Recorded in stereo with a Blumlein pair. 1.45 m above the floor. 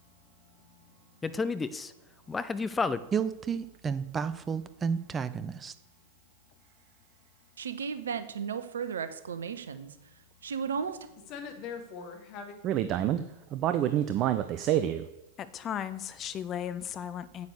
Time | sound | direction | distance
1.2 | a man speaking | 15° left | 0.7 m
3.1 | a woman speaking | 15° right | 0.8 m
7.6 | a woman speaking | 70° right | 1.0 m
11.2 | a woman speaking | 40° left | 2 m
12.6 | a man speaking | 35° right | 0.7 m
15.4 | a woman speaking | 30° left | 0.8 m